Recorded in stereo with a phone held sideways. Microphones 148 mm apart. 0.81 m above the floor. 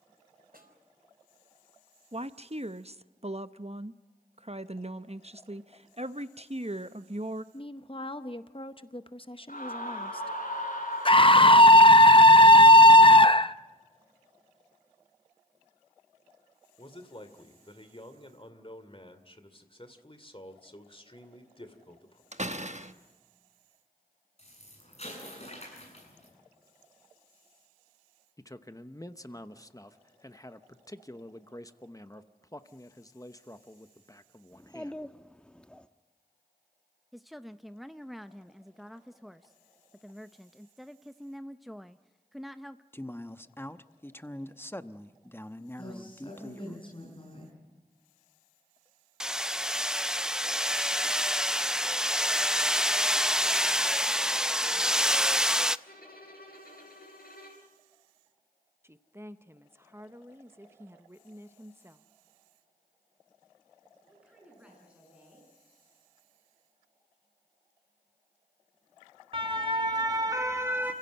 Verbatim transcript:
"Why tears, beloved one?" cried the gnome anxiously. "Every tear of your—" Meanwhile, the approach of the procession was announced. Was it likely that a young and unknown man should have successfully solved so extremely difficult a problem? He took an immense amount of snuff and had a particularly graceful manner of plucking at his lace ruffle with the back of one hand. His children came running around him as he got off his horse, but the merchant, instead of kissing them with joy, could not help... Two miles out, he turned suddenly down a narrow, deeply... She thanked him as heartily as if he had written it himself. What kind of writers are they?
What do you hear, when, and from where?
0.5 s a snare drum: 80° right, 4.5 m
2.1 s a woman speaking: 45° right (ahead or behind), 0.7 m
7.5 s a woman speaking: 35° left (ahead or behind), 0.8 m
9.5 s a scream: 65° left (ahead or behind), 9 m
11.1 s a scream: 35° left (ahead or behind), 0.7 m
16.8 s a man speaking: 35° left (ahead or behind), 2.5 m
22.3 s a door slam: 50° right (ahead or behind), 1.0 m
24.4 s an explosion: 45° left (ahead or behind), 9 m
28.4 s a man speaking: 20° left (ahead or behind), 1.0 m
34.5 s a child speaking: 5° left (ahead or behind), 0.6 m
37.1 s a woman speaking: centre (ahead or behind), 0.6 m
42.9 s a man speaking: 15° left (ahead or behind), 0.8 m
45.8 s a woman speaking: 35° left (ahead or behind), 7 m
49.2 s hammering: 5° right (ahead or behind), 0.5 m
55.9 s a violin: 85° left, 4.5 m
58.8 s a woman speaking: 15° right (ahead or behind), 0.8 m
64.1 s a woman speaking: 5° right (ahead or behind), 8 m
69.3 s a siren: 35° right (ahead or behind), 2.5 m; by 70.9 s 15° right (ahead or behind), 2 m